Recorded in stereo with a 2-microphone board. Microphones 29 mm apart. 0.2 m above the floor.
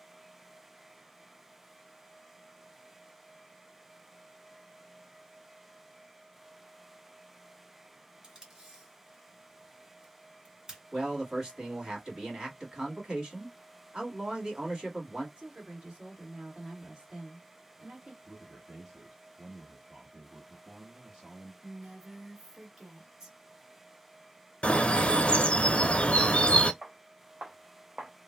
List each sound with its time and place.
8.2 s tape being pulled: 35° right (ahead or behind), 2 m
10.9 s a man speaking: 35° right (ahead or behind), 1.4 m
15.4 s a woman speaking: 45° right (ahead or behind), 2.0 m
18.2 s a man speaking: 25° right (ahead or behind), 1.1 m
21.6 s a woman speaking: 30° right (ahead or behind), 1.2 m
24.6 s a bird: 45° left (ahead or behind), 0.5 m
26.8 s footsteps: 30° right (ahead or behind), 1.2 m; by 28.1 s 65° right (ahead or behind), 0.7 m